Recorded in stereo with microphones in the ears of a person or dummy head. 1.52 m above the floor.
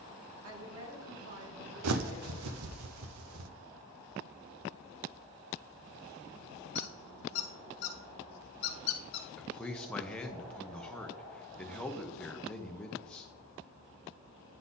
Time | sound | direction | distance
0.4 | a woman speaking | 70° right (ahead or behind) | 1.5 m
1.8 | a bird | 80° right | 0.6 m
6.8 | a squeak | 60° left (ahead or behind) | 0.9 m
9.4 | a man speaking | 10° left (ahead or behind) | 0.7 m